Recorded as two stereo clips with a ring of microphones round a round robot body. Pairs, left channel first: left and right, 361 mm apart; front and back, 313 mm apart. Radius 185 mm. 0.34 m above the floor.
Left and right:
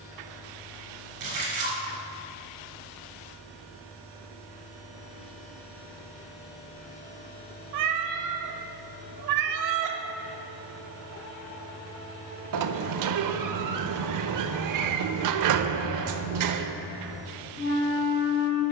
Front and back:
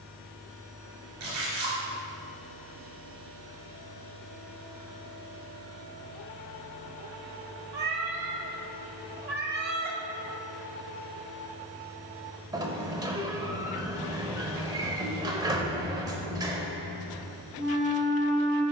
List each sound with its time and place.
1.2 s a splash: 130° right, 3 m
7.7 s a cat meowing: 120° right, 0.9 m
12.5 s a sliding door: 105° right, 0.6 m
17.6 s a flute: 135° left, 3.5 m